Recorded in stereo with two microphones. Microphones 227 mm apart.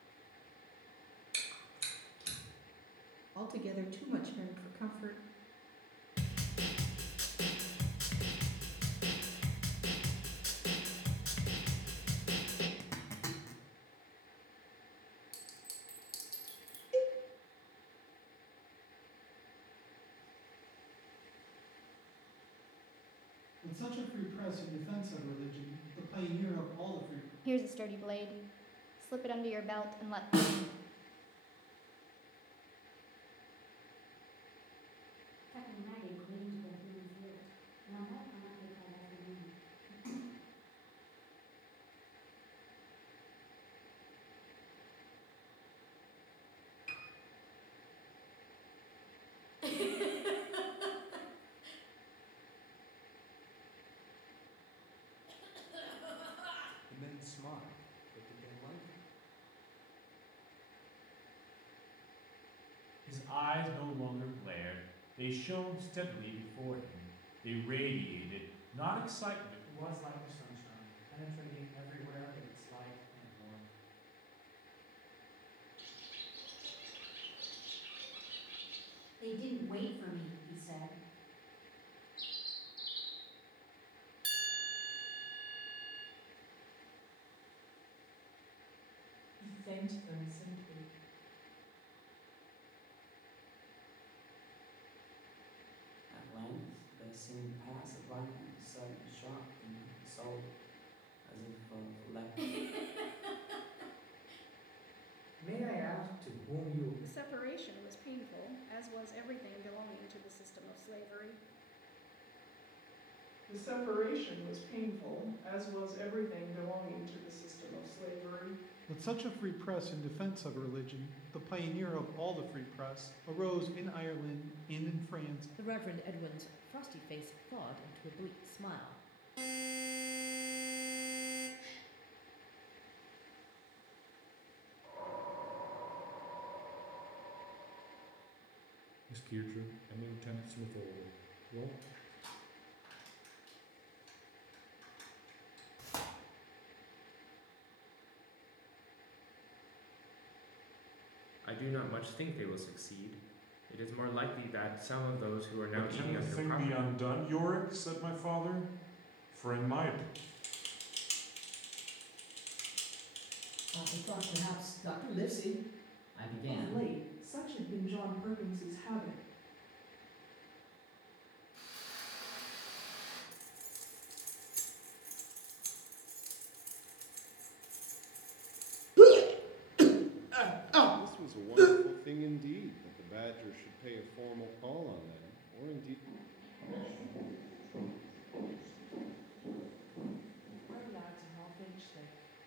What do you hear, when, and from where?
1.3 s chewing: 25° right (ahead or behind), 1.4 m
3.4 s a woman speaking: 40° right (ahead or behind), 0.9 m
6.2 s a snare drum: 70° left (ahead or behind), 0.6 m
12.8 s a zipper: 10° left (ahead or behind), 0.6 m
15.3 s a clink: 45° left (ahead or behind), 0.9 m
16.9 s a cowbell: 30° left (ahead or behind), 1.0 m
23.6 s a man speaking: 40° left (ahead or behind), 3 m
27.4 s a woman speaking: 5° left (ahead or behind), 0.6 m
30.3 s a snare drum: 25° left (ahead or behind), 1.9 m
35.5 s a woman speaking: 10° left (ahead or behind), 2.5 m
40.0 s a splash: 5° left (ahead or behind), 1.9 m
46.9 s a piano: 35° left (ahead or behind), 0.9 m
49.6 s a giggle: 20° left (ahead or behind), 1.2 m
55.3 s a cough: 25° left (ahead or behind), 2.0 m
56.9 s a man speaking: 25° left (ahead or behind), 1.0 m
63.1 s a man speaking: 15° right (ahead or behind), 1.2 m
69.7 s a man speaking: 5° right (ahead or behind), 1.9 m
75.8 s a bird: 10° right (ahead or behind), 0.6 m
79.2 s a woman speaking: 20° left (ahead or behind), 3.5 m
82.2 s a bird: 40° left (ahead or behind), 0.9 m
84.2 s a bell: 20° right (ahead or behind), 1.2 m
89.4 s a woman speaking: 20° left (ahead or behind), 3 m
96.1 s a man speaking: 5° left (ahead or behind), 1.9 m
102.4 s a giggle: 35° left (ahead or behind), 2.5 m
105.4 s a man speaking: 5° left (ahead or behind), 3.5 m
107.0 s a woman speaking: 50° left (ahead or behind), 0.6 m
113.5 s a woman speaking: 15° left (ahead or behind), 3 m
118.9 s a man speaking: 5° left (ahead or behind), 0.7 m
125.6 s a woman speaking: 40° left (ahead or behind), 0.5 m
129.4 s a buzzer: 20° right (ahead or behind), 0.8 m
131.6 s a gasp: 45° left (ahead or behind), 2.5 m
134.8 s a whoosh: 10° left (ahead or behind), 1.1 m
139.1 s a man speaking: 55° right (ahead or behind), 0.6 m
141.8 s crushing: 25° right (ahead or behind), 3.5 m
145.8 s tearing paper: 15° left (ahead or behind), 1.0 m
151.4 s a man speaking: 70° left (ahead or behind), 0.7 m
155.8 s a man speaking: 5° left (ahead or behind), 1.1 m
160.2 s typing on a keyboard: 30° left (ahead or behind), 0.8 m
163.7 s a man speaking: 65° left (ahead or behind), 1.9 m
166.5 s a woman speaking: 10° left (ahead or behind), 1.4 m
171.5 s sawing: 5° left (ahead or behind), 3.5 m
173.3 s keys jangling: 45° right (ahead or behind), 0.7 m
179.0 s a shout: 75° right (ahead or behind), 0.6 m
181.0 s a man speaking: 40° right (ahead or behind), 0.5 m
186.1 s footsteps: 25° right (ahead or behind), 1.8 m; by 191.0 s 15° left (ahead or behind), 2 m
190.7 s a woman speaking: 5° left (ahead or behind), 0.9 m